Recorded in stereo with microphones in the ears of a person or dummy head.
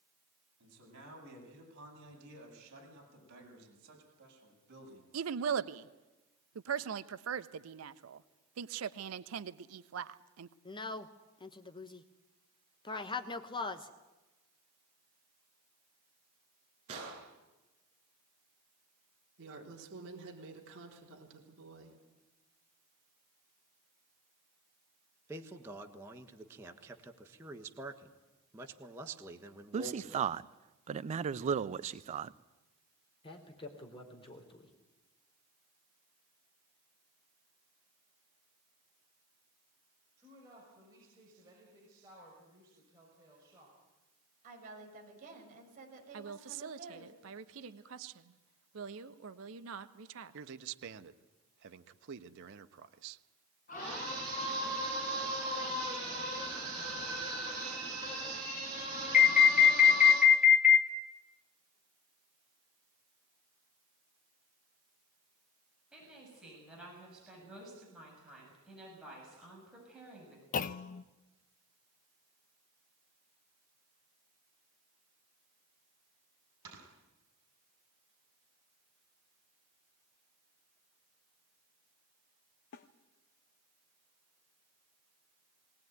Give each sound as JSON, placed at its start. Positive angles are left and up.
{"t": 0.6, "sound": "a man speaking", "side_deg": -60, "distance_m": 10.0}
{"t": 5.1, "sound": "a woman speaking", "side_deg": -80, "distance_m": 0.9}
{"t": 10.7, "sound": "a woman speaking", "side_deg": 25, "distance_m": 1.3}
{"t": 16.9, "sound": "an explosion", "side_deg": -30, "distance_m": 9.0}
{"t": 19.4, "sound": "a woman speaking", "side_deg": -65, "distance_m": 4.0}
{"t": 25.3, "sound": "a man speaking", "side_deg": -10, "distance_m": 1.4}
{"t": 29.7, "sound": "a man speaking", "side_deg": -40, "distance_m": 0.7}
{"t": 33.2, "sound": "a man speaking", "side_deg": 30, "distance_m": 3.5}
{"t": 40.2, "sound": "a woman speaking", "side_deg": -15, "distance_m": 6.0}
{"t": 44.4, "sound": "a woman speaking", "side_deg": -40, "distance_m": 6.5}
{"t": 46.1, "sound": "a woman speaking", "side_deg": -65, "distance_m": 1.2}
{"t": 50.3, "sound": "a man speaking", "side_deg": -60, "distance_m": 1.1}
{"t": 53.7, "sound": "a scream", "side_deg": 45, "distance_m": 7.5}
{"t": 59.1, "sound": "an alarm", "side_deg": 40, "distance_m": 1.8}
{"t": 65.9, "sound": "a woman speaking", "side_deg": 0, "distance_m": 7.5}
{"t": 70.5, "sound": "a clunk", "side_deg": 45, "distance_m": 0.6}
{"t": 76.7, "sound": "snoring", "side_deg": -20, "distance_m": 7.5}
{"t": 82.7, "sound": "a snare drum", "side_deg": 50, "distance_m": 0.8}